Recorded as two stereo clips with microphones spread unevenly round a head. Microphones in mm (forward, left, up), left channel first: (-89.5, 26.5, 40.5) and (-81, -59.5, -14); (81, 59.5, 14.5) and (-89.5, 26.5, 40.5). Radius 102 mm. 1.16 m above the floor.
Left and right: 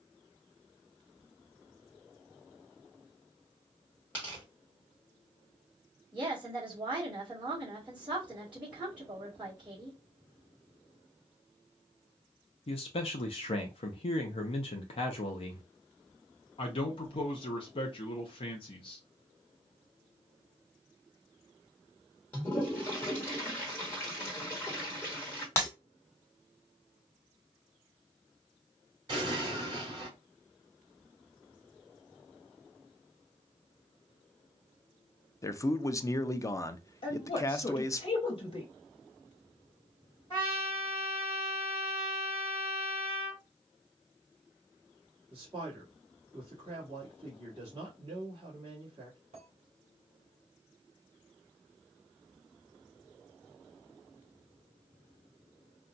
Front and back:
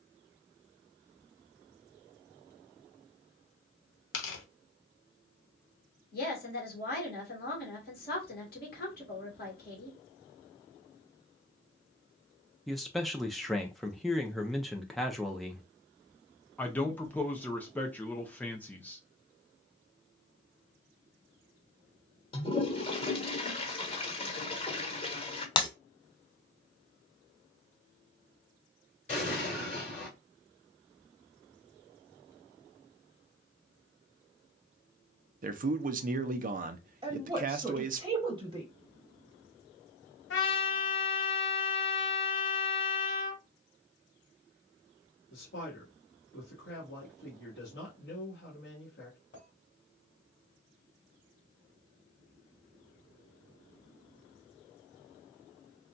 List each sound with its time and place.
4.1 s tearing paper: 20° left, 1.1 m
6.1 s a woman speaking: 20° right, 1.9 m
12.7 s a man speaking: 80° left, 0.6 m
16.6 s a man speaking: 55° left, 0.7 m
22.3 s a toilet flushing: 70° left, 1.2 m
25.6 s breaking glass: 75° left, 1.4 m
29.1 s an explosion: 40° right, 2.5 m
35.4 s a man speaking: straight behind, 0.6 m
37.0 s a woman speaking: 120° left, 1.2 m
40.3 s a trumpet: 25° left, 1.2 m
45.3 s a man speaking: 15° right, 1.7 m
49.3 s a clink: 45° right, 2.5 m